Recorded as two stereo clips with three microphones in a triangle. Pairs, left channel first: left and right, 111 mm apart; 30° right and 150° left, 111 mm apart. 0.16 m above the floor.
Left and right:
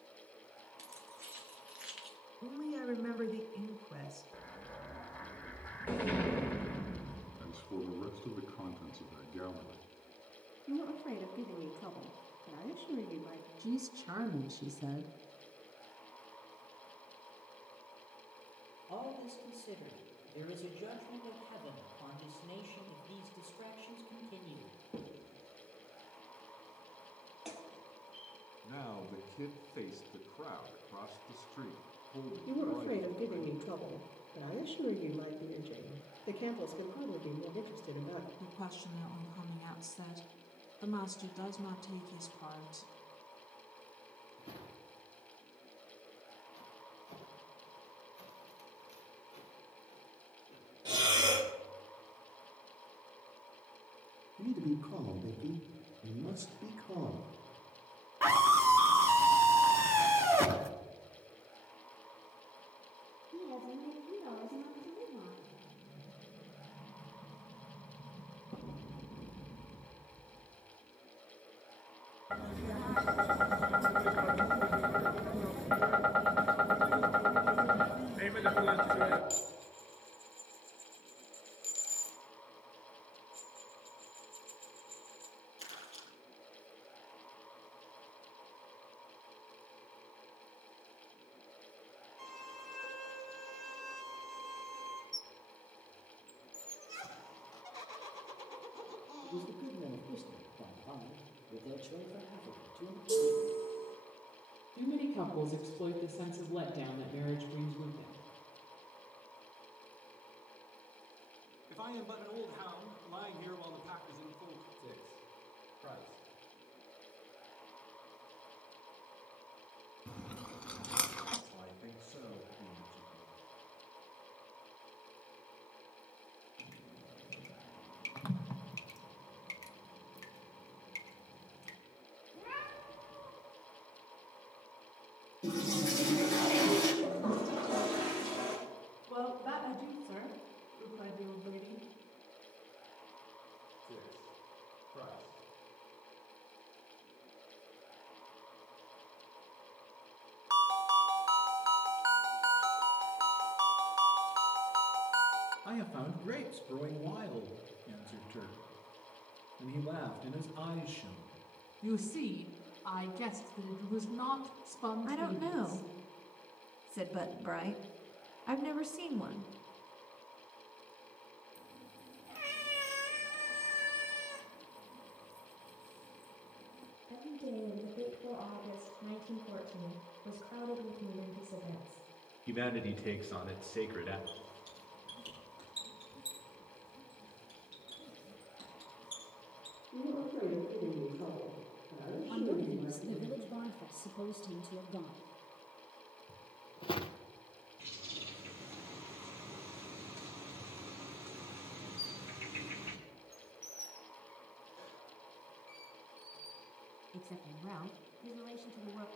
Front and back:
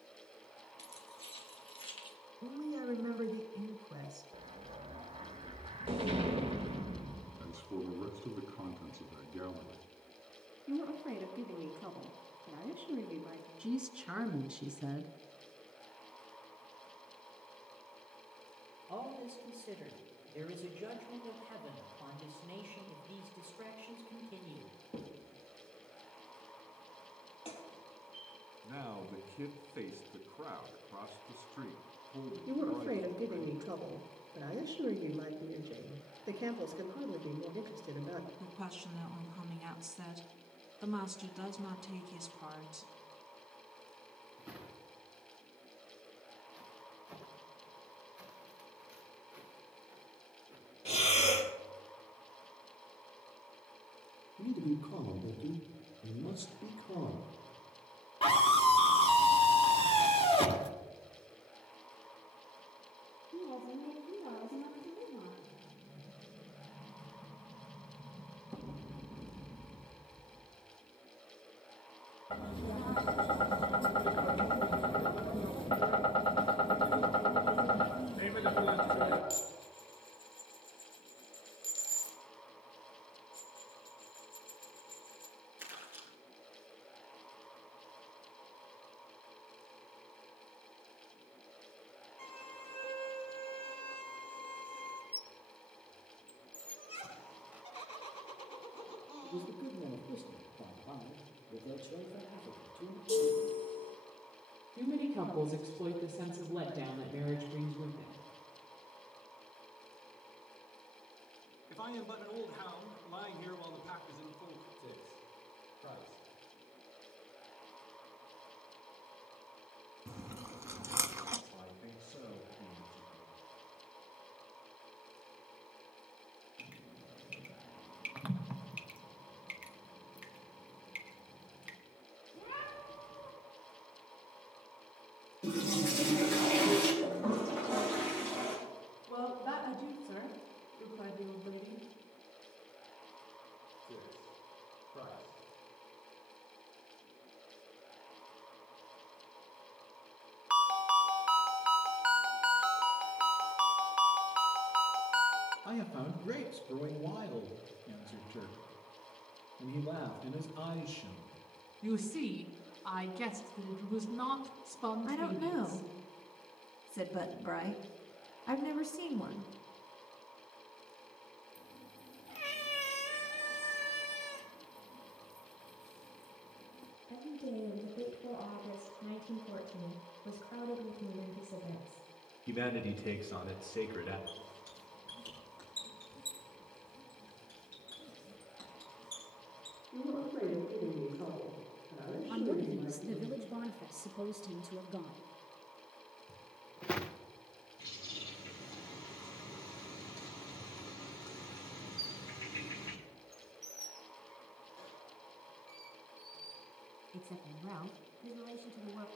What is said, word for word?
Only I remember the inquest. As for the rest of the contents of that gallery... You were afraid of getting in trouble, but I assure you, Mike... She's charming, she said. All this considered, there is a judgment of heaven upon this nation if these distractions continue. Now the kid faced the crowd across the street. You were afraid of getting in trouble, but I assure you, my dear Jane, the Campbells can hardly be more interested about it. The questioner on coming out said, the master does not take his part. You need to be calm, Vicky. You must be calm. It was the good men of Bristol, by by, with their trade from Africa to America. Too many couples exploit the sense of letdown that marriage brings with it. If I am but an old hound, lying here while the pack is in full six. Christ. I think so. Well, that I do, sir, replied the old lady. Six. Price. I have found grapes growing wild, answered Turk. And he laughed, and his eyes shone. You see, I guessed that it was not spontaneous. I don't know, said Button Bright. I've never seen one. Every day in the fateful August nineteen fourteen was crowded with momentous events. Humanity takes on its sacred act. You were afraid of getting in trouble. Under these, the village Boniface supposed him to have gone. Except in Ralph, his relation to the work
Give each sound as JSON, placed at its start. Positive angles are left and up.
{"t": 0.8, "sound": "keys jangling", "azimuth_deg": -30, "distance_m": 2.0}
{"t": 2.4, "sound": "a woman speaking", "azimuth_deg": 175, "distance_m": 1.4}
{"t": 4.3, "sound": "an explosion", "azimuth_deg": 165, "distance_m": 1.4}
{"t": 7.4, "sound": "a man speaking", "azimuth_deg": 155, "distance_m": 1.1}
{"t": 10.7, "sound": "a woman speaking", "azimuth_deg": 105, "distance_m": 1.3}
{"t": 13.6, "sound": "a woman speaking", "azimuth_deg": -135, "distance_m": 1.3}
{"t": 18.9, "sound": "a man speaking", "azimuth_deg": 75, "distance_m": 3.0}
{"t": 24.9, "sound": "a crack", "azimuth_deg": 0, "distance_m": 3.5}
{"t": 28.6, "sound": "a man speaking", "azimuth_deg": 105, "distance_m": 1.1}
{"t": 32.5, "sound": "a woman speaking", "azimuth_deg": 100, "distance_m": 2.0}
{"t": 38.4, "sound": "a woman speaking", "azimuth_deg": 65, "distance_m": 1.3}
{"t": 44.4, "sound": "footsteps", "azimuth_deg": 60, "distance_m": 7.0}
{"t": 50.9, "sound": "breathing", "azimuth_deg": -40, "distance_m": 1.7}
{"t": 54.4, "sound": "a man speaking", "azimuth_deg": -30, "distance_m": 2.0}
{"t": 58.2, "sound": "a scream", "azimuth_deg": -30, "distance_m": 1.9}
{"t": 63.3, "sound": "a woman speaking", "azimuth_deg": -5, "distance_m": 3.0}
{"t": 65.4, "sound": "an explosion", "azimuth_deg": 70, "distance_m": 2.5}
{"t": 72.3, "sound": "tapping", "azimuth_deg": 0, "distance_m": 1.3}
{"t": 79.3, "sound": "dishes clattering", "azimuth_deg": -60, "distance_m": 1.6}
{"t": 85.6, "sound": "crumpling", "azimuth_deg": 75, "distance_m": 4.0}
{"t": 92.2, "sound": "a violin", "azimuth_deg": 5, "distance_m": 2.5}
{"t": 95.1, "sound": "a squeak", "azimuth_deg": 85, "distance_m": 0.6}
{"t": 96.8, "sound": "laughter", "azimuth_deg": -35, "distance_m": 3.5}
{"t": 99.2, "sound": "a man speaking", "azimuth_deg": 10, "distance_m": 4.5}
{"t": 103.1, "sound": "a chime", "azimuth_deg": -45, "distance_m": 5.5}
{"t": 104.8, "sound": "a woman speaking", "azimuth_deg": 75, "distance_m": 3.0}
{"t": 111.7, "sound": "a man speaking", "azimuth_deg": -60, "distance_m": 1.5}
{"t": 114.8, "sound": "a man speaking", "azimuth_deg": -20, "distance_m": 5.5}
{"t": 120.1, "sound": "chewing", "azimuth_deg": 155, "distance_m": 0.7}
{"t": 121.5, "sound": "a man speaking", "azimuth_deg": 25, "distance_m": 7.0}
{"t": 126.6, "sound": "dripping", "azimuth_deg": 90, "distance_m": 1.1}
{"t": 132.3, "sound": "a cat meowing", "azimuth_deg": 0, "distance_m": 6.5}
{"t": 135.4, "sound": "a toilet flushing", "azimuth_deg": 35, "distance_m": 3.0}
{"t": 137.0, "sound": "a toilet flushing", "azimuth_deg": 45, "distance_m": 7.5}
{"t": 139.1, "sound": "a woman speaking", "azimuth_deg": 20, "distance_m": 7.0}
{"t": 143.8, "sound": "a man speaking", "azimuth_deg": 25, "distance_m": 4.0}
{"t": 150.5, "sound": "a ringtone", "azimuth_deg": -135, "distance_m": 0.8}
{"t": 155.7, "sound": "a man speaking", "azimuth_deg": 20, "distance_m": 2.5}
{"t": 161.8, "sound": "a woman speaking", "azimuth_deg": 55, "distance_m": 1.8}
{"t": 165.1, "sound": "a woman speaking", "azimuth_deg": -10, "distance_m": 1.4}
{"t": 171.6, "sound": "a cat meowing", "azimuth_deg": -20, "distance_m": 1.7}
{"t": 177.1, "sound": "a woman speaking", "azimuth_deg": -55, "distance_m": 1.9}
{"t": 182.5, "sound": "a man speaking", "azimuth_deg": 15, "distance_m": 3.0}
{"t": 184.3, "sound": "a squeak", "azimuth_deg": 40, "distance_m": 5.0}
{"t": 189.9, "sound": "a woman speaking", "azimuth_deg": 50, "distance_m": 7.5}
{"t": 192.3, "sound": "a woman speaking", "azimuth_deg": 65, "distance_m": 2.0}
{"t": 196.3, "sound": "footsteps", "azimuth_deg": 50, "distance_m": 1.1}
{"t": 197.8, "sound": "a bird", "azimuth_deg": -35, "distance_m": 2.0}
{"t": 202.0, "sound": "a squeak", "azimuth_deg": 25, "distance_m": 3.0}
{"t": 207.1, "sound": "a woman speaking", "azimuth_deg": -160, "distance_m": 1.8}